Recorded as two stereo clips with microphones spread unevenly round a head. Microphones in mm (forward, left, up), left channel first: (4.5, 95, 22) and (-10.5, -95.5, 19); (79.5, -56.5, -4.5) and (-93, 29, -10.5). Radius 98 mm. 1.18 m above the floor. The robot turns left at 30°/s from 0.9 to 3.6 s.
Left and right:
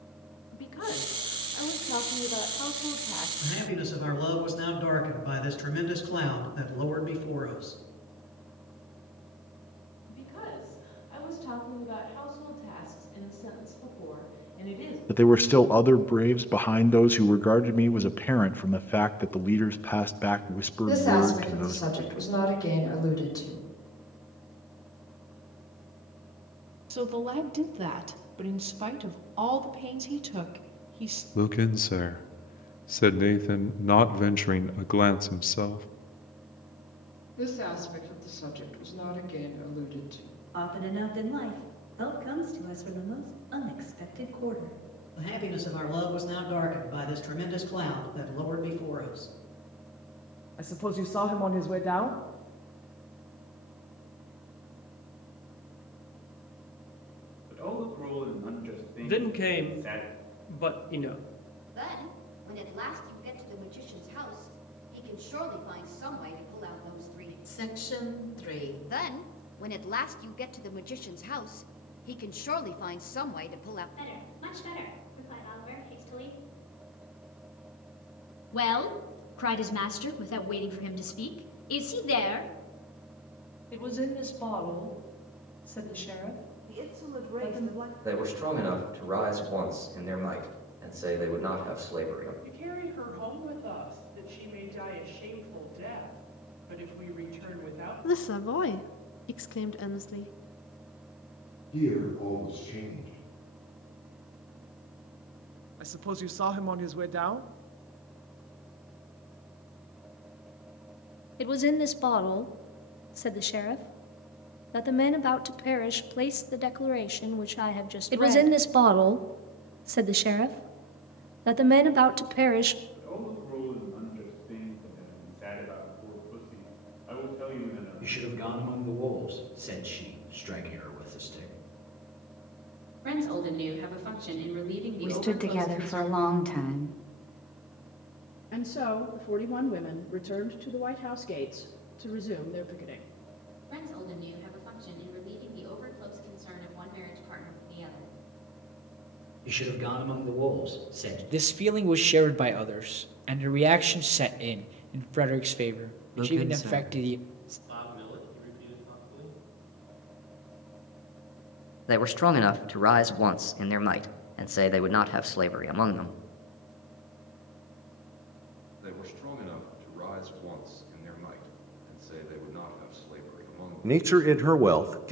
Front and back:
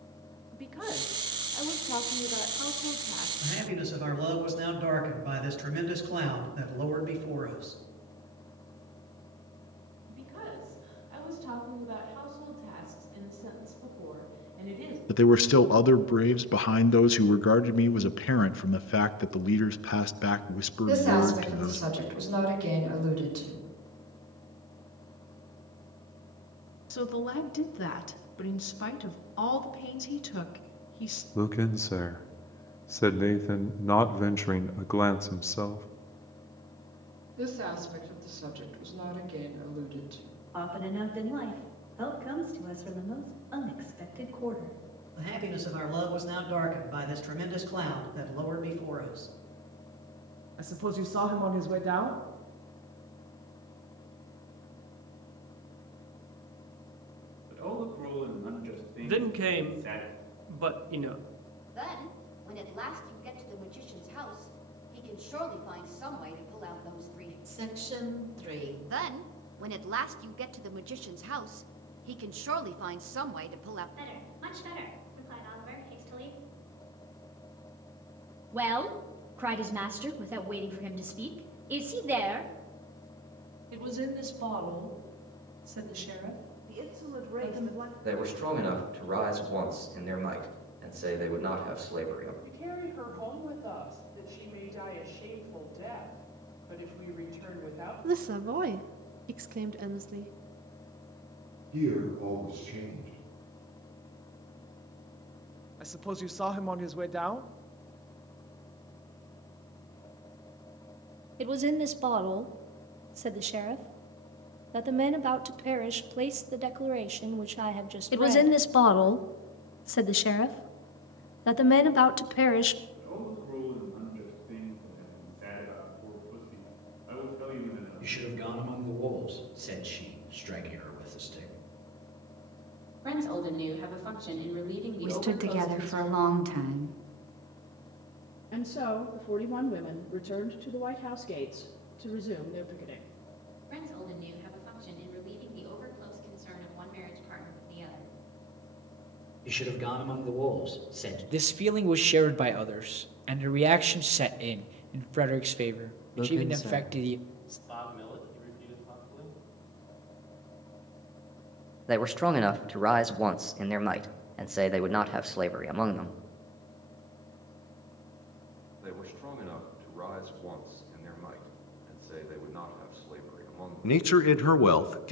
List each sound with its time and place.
0.5 s a woman speaking: 65° left, 1.6 m; by 3.3 s 5° right, 1.6 m
3.4 s a man speaking: 120° left, 5 m; by 7.8 s 110° left, 5 m
10.1 s a woman speaking: 145° left, 8 m
15.1 s a man speaking: 5° left, 0.6 m
20.9 s a woman speaking: 160° left, 5.5 m
26.9 s a woman speaking: 40° right, 1.0 m
31.4 s a man speaking: 50° left, 0.6 m
37.4 s a woman speaking: 120° left, 4 m
40.5 s a woman speaking: 125° right, 5.5 m
45.1 s a man speaking: 150° left, 5 m
50.6 s a woman speaking: 165° left, 1.1 m
57.5 s a man speaking: 175° right, 5 m
59.0 s a man speaking: 130° left, 1.1 m
61.8 s a woman speaking: 120° right, 6.5 m
67.5 s a woman speaking: 95° left, 3 m
68.9 s a woman speaking: 130° left, 0.9 m
74.0 s a woman speaking: 145° left, 6 m
78.5 s a woman speaking: 75° left, 1.6 m
83.7 s a woman speaking: 165° left, 3 m
86.7 s a woman speaking: 155° right, 1.5 m
88.0 s a man speaking: 170° right, 4.5 m
92.4 s a woman speaking: 135° right, 9.5 m
98.0 s a woman speaking: 105° left, 0.6 m
101.7 s a man speaking: 145° left, 4 m
105.8 s a woman speaking: 115° right, 0.6 m
111.4 s a woman speaking: 105° left, 0.7 m
118.1 s a woman speaking: 50° right, 0.7 m
123.0 s a man speaking: straight behind, 4.5 m
128.0 s a man speaking: 170° right, 5 m
133.0 s a woman speaking: 135° right, 6 m
135.0 s a woman speaking: 170° left, 1.2 m
138.5 s a woman speaking: 35° left, 1.0 m
143.7 s a woman speaking: 160° right, 7 m
149.4 s a man speaking: 115° right, 3 m
151.3 s a man speaking: 150° right, 0.6 m
156.2 s a man speaking: 95° right, 1.0 m
157.7 s a man speaking: 110° right, 8.5 m
161.9 s a man speaking: 65° left, 0.7 m
168.8 s a man speaking: 125° right, 3.5 m
173.8 s a man speaking: 20° right, 0.6 m